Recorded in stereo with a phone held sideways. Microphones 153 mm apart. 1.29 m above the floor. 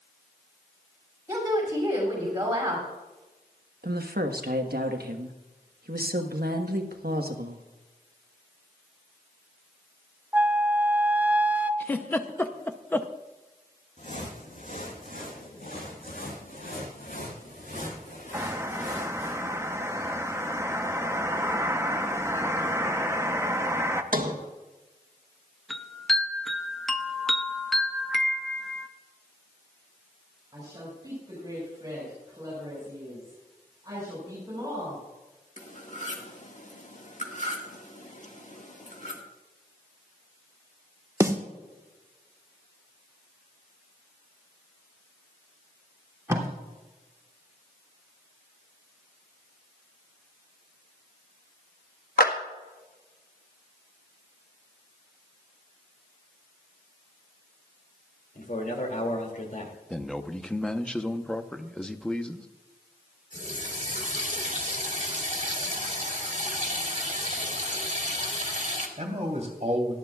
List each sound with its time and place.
1.3 s a woman speaking: 20° right (ahead or behind), 6 m
3.8 s a woman speaking: 85° right, 1.4 m
10.3 s a flute: 10° right (ahead or behind), 0.8 m
11.8 s a giggle: 15° left (ahead or behind), 0.6 m
14.0 s footsteps: 55° left (ahead or behind), 3 m; by 19.3 s 60° left (ahead or behind), 5.5 m
18.3 s a bird: 15° right (ahead or behind), 0.8 m
24.1 s a sliding door: 65° right (ahead or behind), 1.6 m
25.7 s a chime: 5° left (ahead or behind), 0.6 m
30.5 s a woman speaking: 25° right (ahead or behind), 6 m
35.6 s cutlery clinking: 50° left (ahead or behind), 1.8 m
41.2 s a snare drum: 20° right (ahead or behind), 1.2 m
46.3 s tape being pulled: 20° right (ahead or behind), 3 m
52.2 s a clap: 85° left, 1.5 m
58.4 s a man speaking: 60° left (ahead or behind), 2.5 m
59.9 s a man speaking: 5° left (ahead or behind), 0.9 m
63.3 s a running tap: 50° right (ahead or behind), 2.5 m
69.0 s a man speaking: 45° right (ahead or behind), 2.5 m